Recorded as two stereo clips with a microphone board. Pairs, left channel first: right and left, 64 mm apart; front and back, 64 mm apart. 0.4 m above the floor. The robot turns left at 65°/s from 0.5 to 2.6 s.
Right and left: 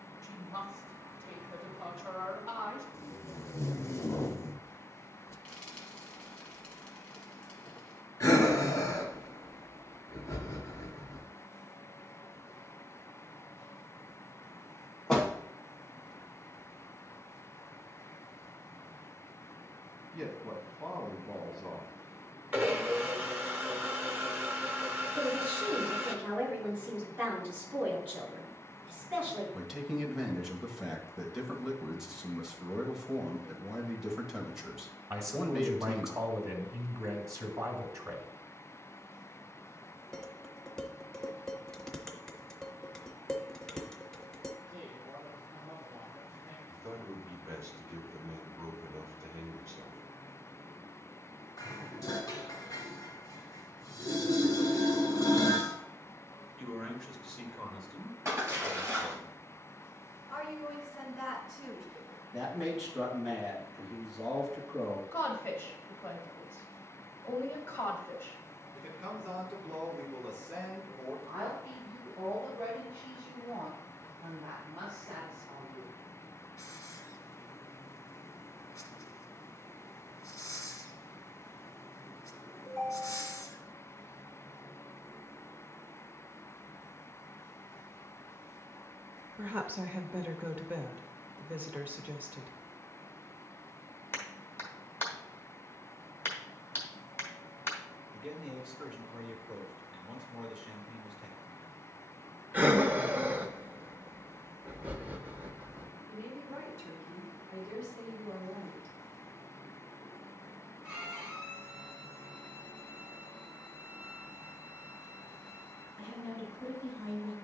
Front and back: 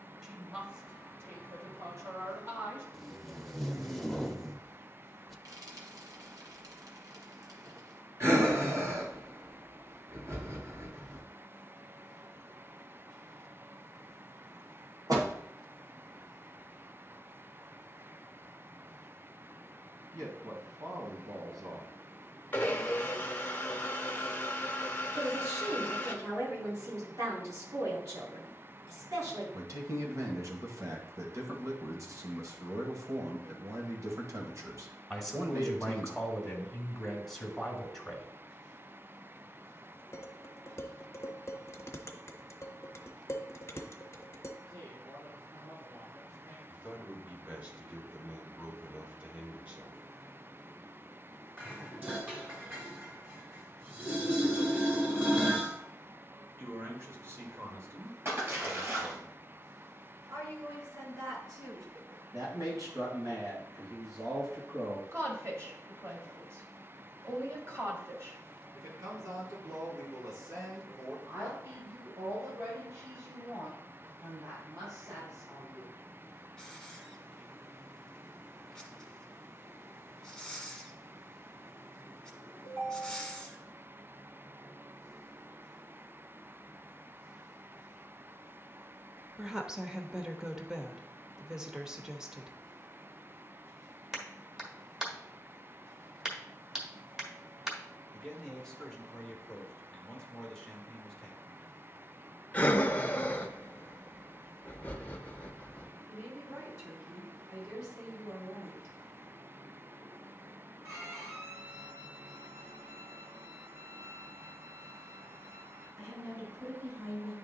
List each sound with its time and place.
0.2 s a woman speaking: 95° right, 2 m; by 2.8 s 130° left, 2 m
2.9 s tape being pulled: 85° right, 0.6 m
5.5 s frying: 165° right, 1.9 m
8.2 s breathing: 135° right, 1.5 m
15.1 s a door slam: 175° right, 2 m
20.1 s a man speaking: straight behind, 2.5 m
22.5 s a blender: 50° left, 1.2 m
25.1 s a woman speaking: 155° left, 3.5 m
29.5 s a man speaking: 170° left, 1.6 m
35.1 s a man speaking: 90° left, 1.6 m
40.1 s dishes clattering: 10° right, 0.8 m
44.7 s a man speaking: 160° left, 4 m
46.7 s a man speaking: 120° left, 1.7 m
51.6 s dishes clattering: 120° right, 2 m
56.6 s a man speaking: 170° right, 1.5 m
58.2 s a splash: 135° left, 3 m
60.3 s a woman speaking: straight behind, 3.5 m
62.3 s a man speaking: 170° left, 3.5 m
65.1 s a woman speaking: 145° right, 2 m
68.7 s a man speaking: 155° left, 4.5 m
71.3 s a woman speaking: 145° left, 4 m
76.6 s a hiss: 80° right, 1.2 m
82.6 s a ringtone: 175° left, 3.5 m
89.4 s a woman speaking: 110° left, 0.9 m
94.1 s a clap: 100° right, 1.4 m
98.1 s a man speaking: 45° left, 1.4 m
102.5 s breathing: 45° left, 0.5 m
106.1 s a woman speaking: 145° left, 2.5 m
110.8 s a violin: 160° left, 2.5 m
116.0 s a woman speaking: 145° left, 4 m